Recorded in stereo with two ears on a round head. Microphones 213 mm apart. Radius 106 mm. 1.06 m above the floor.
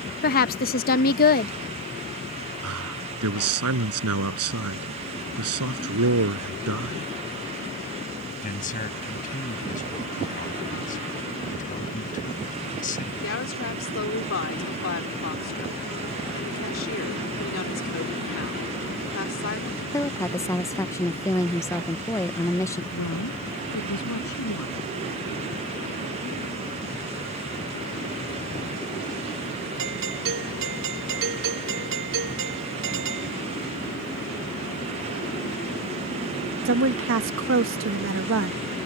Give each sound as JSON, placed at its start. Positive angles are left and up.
{"t": 0.2, "sound": "a woman speaking", "side_deg": 40}
{"t": 2.6, "sound": "a man speaking", "side_deg": -65}
{"t": 8.4, "sound": "a man speaking", "side_deg": 35}
{"t": 13.2, "sound": "a woman speaking", "side_deg": 55}
{"t": 19.9, "sound": "a woman speaking", "side_deg": 10}
{"t": 22.9, "sound": "a woman speaking", "side_deg": 85}
{"t": 29.8, "sound": "a doorbell", "side_deg": -60}
{"t": 36.6, "sound": "a woman speaking", "side_deg": -55}